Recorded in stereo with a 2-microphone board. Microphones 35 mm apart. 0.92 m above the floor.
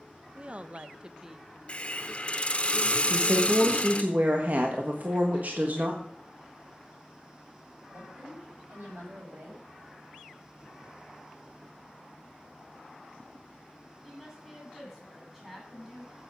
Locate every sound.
0.3 s a woman speaking: 30° right (ahead or behind), 0.7 m; by 1.6 s 15° right (ahead or behind), 1.3 m
1.7 s a hiss: 35° left (ahead or behind), 0.9 m
3.0 s a woman speaking: 55° right (ahead or behind), 1.4 m
7.9 s a woman speaking: 70° right (ahead or behind), 7 m
14.0 s a woman speaking: 5° right (ahead or behind), 7.5 m